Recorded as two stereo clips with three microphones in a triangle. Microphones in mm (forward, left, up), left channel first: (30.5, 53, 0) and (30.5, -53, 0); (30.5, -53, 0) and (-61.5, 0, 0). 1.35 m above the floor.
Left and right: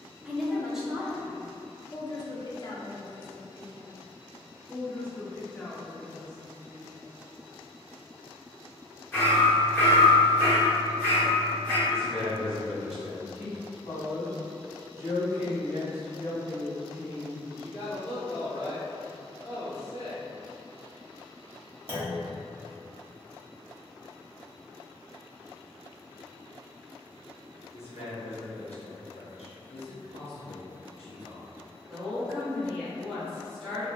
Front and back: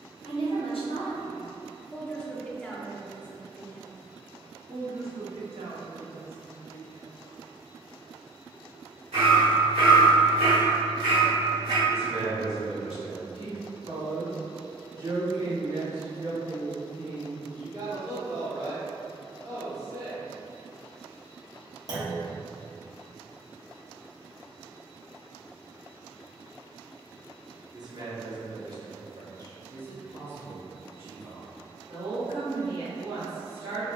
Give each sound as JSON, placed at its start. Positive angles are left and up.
{"t": 0.2, "sound": "a woman speaking", "azimuth_deg": -5, "distance_m": 0.8}
{"t": 1.9, "sound": "a woman speaking", "azimuth_deg": 45, "distance_m": 0.6}
{"t": 4.7, "sound": "a woman speaking", "azimuth_deg": 170, "distance_m": 0.8}
{"t": 9.1, "sound": "hammering", "azimuth_deg": 160, "distance_m": 1.4}
{"t": 11.9, "sound": "a man speaking", "azimuth_deg": 65, "distance_m": 1.7}
{"t": 13.3, "sound": "a woman speaking", "azimuth_deg": 105, "distance_m": 1.3}
{"t": 17.5, "sound": "a man speaking", "azimuth_deg": 105, "distance_m": 1.3}
{"t": 21.9, "sound": "a clunk", "azimuth_deg": -155, "distance_m": 0.6}
{"t": 27.7, "sound": "a man speaking", "azimuth_deg": 100, "distance_m": 0.8}
{"t": 29.7, "sound": "a man speaking", "azimuth_deg": 85, "distance_m": 0.6}
{"t": 31.9, "sound": "a woman speaking", "azimuth_deg": 175, "distance_m": 1.2}